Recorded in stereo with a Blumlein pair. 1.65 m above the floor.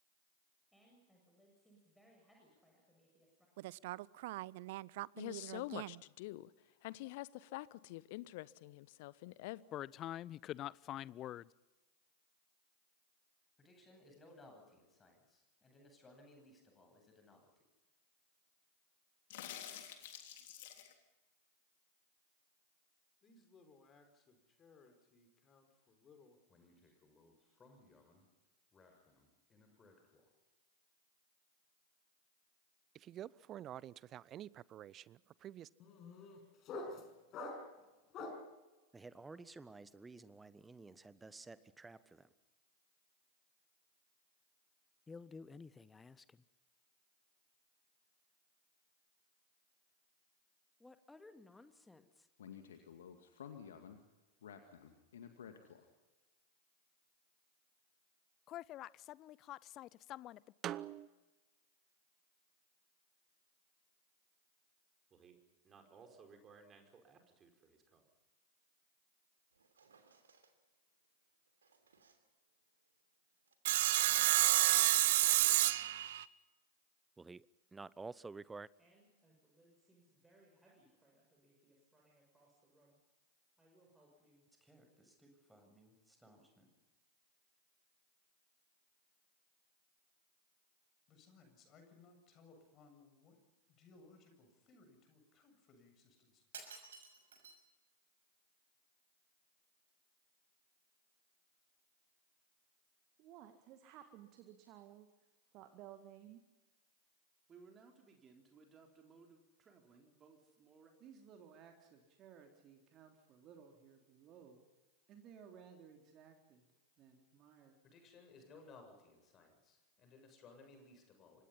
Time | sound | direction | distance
0.7 | a woman speaking | straight ahead | 7.5 m
3.6 | a woman speaking | 50° right | 0.6 m
5.2 | a woman speaking | 50° left | 0.9 m
9.7 | a man speaking | 30° left | 0.6 m
13.6 | a man speaking | 15° left | 9.5 m
19.3 | a crack | 55° left | 3.5 m
23.2 | a man speaking | 25° left | 5.5 m
26.5 | a man speaking | 20° left | 5.5 m
33.0 | a man speaking | 30° right | 0.6 m
35.8 | a dog barking | 35° left | 5.5 m
38.9 | a man speaking | 10° right | 1.3 m
45.1 | a man speaking | 15° left | 1.1 m
50.8 | a woman speaking | 5° left | 2 m
52.4 | a man speaking | 65° left | 2 m
58.5 | a woman speaking | 35° left | 0.6 m
60.6 | a snare drum | 30° right | 0.7 m
65.1 | a man speaking | 25° right | 5 m
69.5 | a squeak | 70° right | 3 m
73.7 | sawing | 55° right | 0.8 m
77.2 | a man speaking | 10° right | 0.7 m
78.8 | a woman speaking | 10° right | 7.5 m
84.5 | a man speaking | 5° right | 7.5 m
91.1 | a man speaking | 30° left | 7.5 m
96.5 | breaking glass | 65° right | 6.5 m
103.2 | a woman speaking | 40° right | 2 m
107.5 | a man speaking | 25° right | 4 m
111.0 | a man speaking | 35° right | 3.5 m
117.8 | a man speaking | 30° left | 8 m